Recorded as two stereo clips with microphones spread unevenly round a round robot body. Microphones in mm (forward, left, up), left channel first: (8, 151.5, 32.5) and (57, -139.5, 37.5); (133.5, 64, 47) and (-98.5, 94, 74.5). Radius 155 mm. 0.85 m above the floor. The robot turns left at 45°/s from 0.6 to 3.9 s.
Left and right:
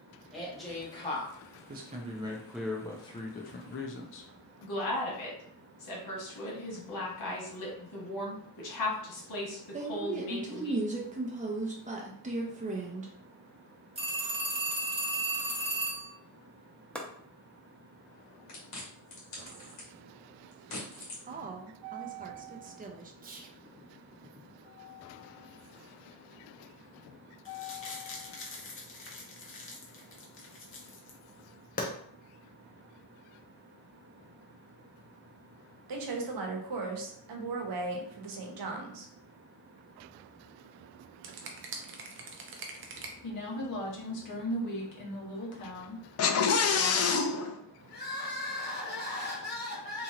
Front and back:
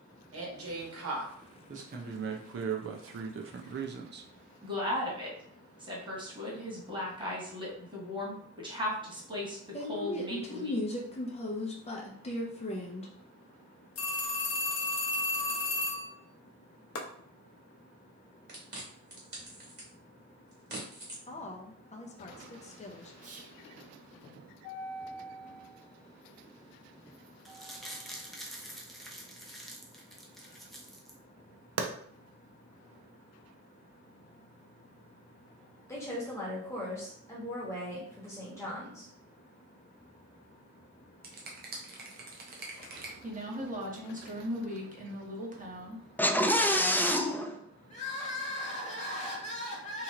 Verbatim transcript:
Aunt Jane Cobb. This can be made clear by three different reasons. Glad of it, said Hurstwood, his black eyes lit with the warmth which half displaced the cold maple leaf. Music composed by a dear friend. Oh, Ollie's heart stood stillish. They chose the latter course and bore away for the Saint John's. He now had lodgings during the week in the little town.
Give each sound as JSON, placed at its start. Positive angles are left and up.
{"t": 0.3, "sound": "a woman speaking", "azimuth_deg": -170, "distance_m": 1.4}
{"t": 1.7, "sound": "a man speaking", "azimuth_deg": -130, "distance_m": 0.5}
{"t": 4.6, "sound": "a woman speaking", "azimuth_deg": 100, "distance_m": 1.6}
{"t": 9.7, "sound": "a woman speaking", "azimuth_deg": -30, "distance_m": 0.7}
{"t": 13.9, "sound": "a phone ringing", "azimuth_deg": -10, "distance_m": 1.0}
{"t": 16.9, "sound": "chopping", "azimuth_deg": 15, "distance_m": 0.7}
{"t": 18.5, "sound": "chewing", "azimuth_deg": 125, "distance_m": 1.8}
{"t": 21.3, "sound": "a woman speaking", "azimuth_deg": -35, "distance_m": 0.5}
{"t": 23.2, "sound": "whispering", "azimuth_deg": -135, "distance_m": 0.6}
{"t": 27.4, "sound": "crumpling", "azimuth_deg": 75, "distance_m": 1.0}
{"t": 31.8, "sound": "a clap", "azimuth_deg": 165, "distance_m": 0.5}
{"t": 35.9, "sound": "a woman speaking", "azimuth_deg": -85, "distance_m": 1.0}
{"t": 41.2, "sound": "a finger snap", "azimuth_deg": -130, "distance_m": 0.5}
{"t": 43.2, "sound": "a woman speaking", "azimuth_deg": 115, "distance_m": 1.3}
{"t": 46.2, "sound": "a scream", "azimuth_deg": 70, "distance_m": 0.7}
{"t": 47.9, "sound": "crying", "azimuth_deg": 45, "distance_m": 1.5}